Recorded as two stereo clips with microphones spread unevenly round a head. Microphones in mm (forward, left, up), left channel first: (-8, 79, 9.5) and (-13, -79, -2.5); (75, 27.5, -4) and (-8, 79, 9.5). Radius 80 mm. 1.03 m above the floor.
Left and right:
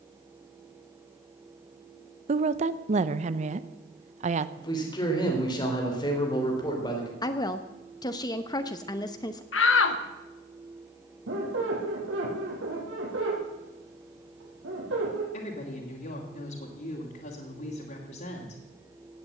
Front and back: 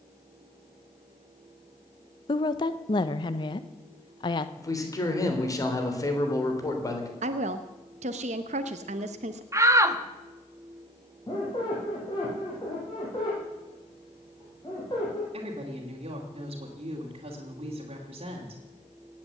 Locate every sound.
2.3 s a woman speaking: 60° right, 0.7 m
4.6 s a man speaking: 20° left, 3.5 m
7.2 s a woman speaking: 155° left, 0.7 m
9.5 s a shout: 90° left, 1.7 m
11.3 s a squeak: 100° right, 4 m
15.3 s a woman speaking: 120° left, 2.5 m